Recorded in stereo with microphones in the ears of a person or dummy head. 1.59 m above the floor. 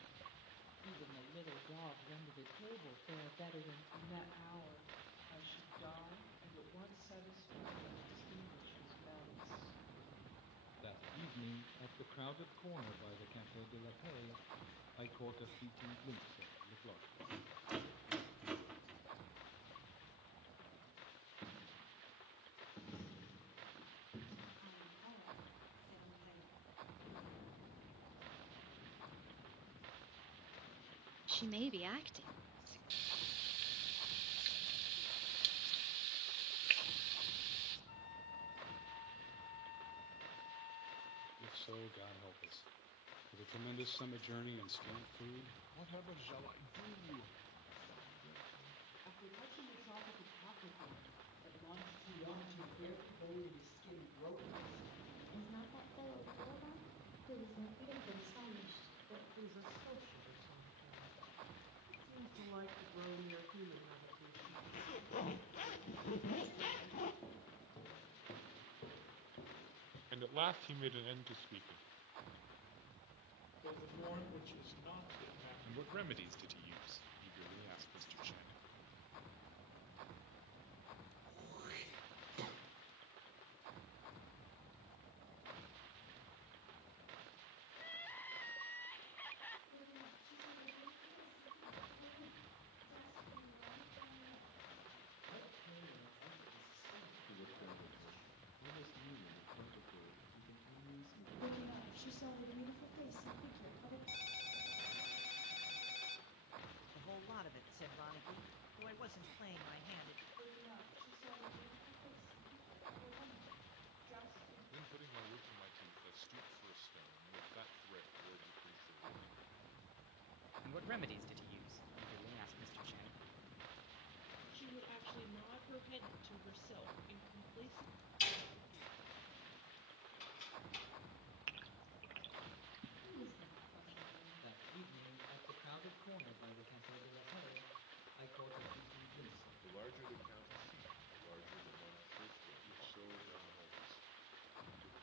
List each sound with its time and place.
0.8 s a woman speaking: 25° left (ahead or behind), 1.2 m
3.9 s a woman speaking: 20° left (ahead or behind), 3 m
10.8 s a man speaking: 30° left (ahead or behind), 0.8 m
17.2 s a rattle: 5° right (ahead or behind), 1.3 m
21.4 s a dropped coin: 15° left (ahead or behind), 3 m
24.6 s a woman speaking: 85° left, 3.5 m
31.3 s a woman speaking: 10° right (ahead or behind), 0.5 m
32.9 s frying: 45° right (ahead or behind), 0.8 m
37.9 s a flute: 40° left (ahead or behind), 1.9 m
41.4 s a man speaking: 25° left (ahead or behind), 0.7 m
45.8 s a man speaking: 30° left (ahead or behind), 0.8 m
49.0 s a woman speaking: 15° left (ahead or behind), 3 m
52.1 s a woman speaking: 70° left (ahead or behind), 9.5 m
55.3 s a woman speaking: 20° left (ahead or behind), 1.6 m
57.8 s a woman speaking: 20° right (ahead or behind), 7.5 m
59.4 s a woman speaking: 80° right, 2 m
64.3 s a zipper: 40° left (ahead or behind), 0.8 m
67.2 s footsteps: 10° left (ahead or behind), 1.9 m; by 70.0 s 50° left (ahead or behind), 3 m
70.1 s a man speaking: 40° right (ahead or behind), 0.6 m
73.6 s a man speaking: 55° left (ahead or behind), 3.5 m
75.7 s a man speaking: 65° right (ahead or behind), 0.9 m
81.3 s throat clearing: 55° right (ahead or behind), 2 m
87.8 s crying: 10° left (ahead or behind), 0.5 m
89.7 s a woman speaking: 80° left, 8.5 m
95.3 s a man speaking: 70° left (ahead or behind), 4 m
97.3 s a man speaking: 70° left (ahead or behind), 1.7 m
101.4 s a woman speaking: 75° left (ahead or behind), 3.5 m
104.1 s a ringtone: 40° left (ahead or behind), 1.1 m
106.9 s a man speaking: 50° left (ahead or behind), 0.8 m
110.3 s a woman speaking: 15° right (ahead or behind), 8.5 m
114.7 s a man speaking: 50° right (ahead or behind), 0.9 m
120.6 s a man speaking: 50° right (ahead or behind), 0.6 m
124.5 s a woman speaking: 35° left (ahead or behind), 1.2 m
128.2 s a door slam: 45° left (ahead or behind), 6 m
131.5 s a gasp: 70° right (ahead or behind), 1.6 m
133.0 s a woman speaking: 85° left, 3 m
134.4 s a man speaking: 80° left, 2 m
139.6 s a man speaking: 15° left (ahead or behind), 1.8 m
142.6 s a man speaking: 25° right (ahead or behind), 2 m